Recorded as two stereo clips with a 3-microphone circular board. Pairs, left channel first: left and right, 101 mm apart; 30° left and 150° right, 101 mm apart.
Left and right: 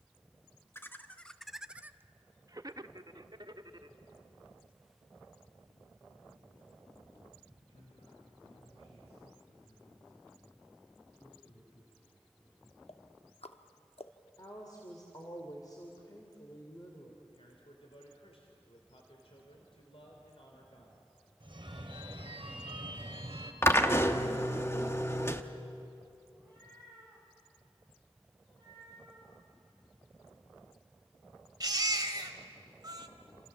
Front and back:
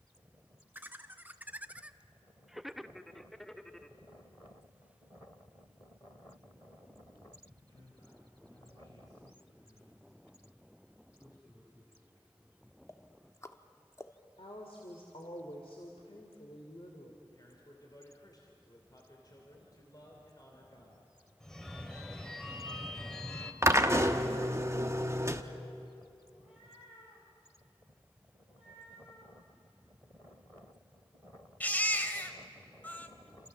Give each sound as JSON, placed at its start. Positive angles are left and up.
{"t": 0.7, "sound": "laughter", "azimuth_deg": 145, "distance_m": 0.9}
{"t": 7.6, "sound": "a man speaking", "azimuth_deg": 80, "distance_m": 8.0}
{"t": 12.9, "sound": "ticking", "azimuth_deg": 90, "distance_m": 0.9}
{"t": 14.4, "sound": "a woman speaking", "azimuth_deg": 40, "distance_m": 2.5}
{"t": 17.2, "sound": "a man speaking", "azimuth_deg": 75, "distance_m": 3.0}
{"t": 21.4, "sound": "a phone ringing", "azimuth_deg": -55, "distance_m": 1.8}
{"t": 23.6, "sound": "a drill", "azimuth_deg": 155, "distance_m": 1.1}
{"t": 26.3, "sound": "a cat meowing", "azimuth_deg": 25, "distance_m": 9.5}
{"t": 31.6, "sound": "a baby crying", "azimuth_deg": -45, "distance_m": 1.6}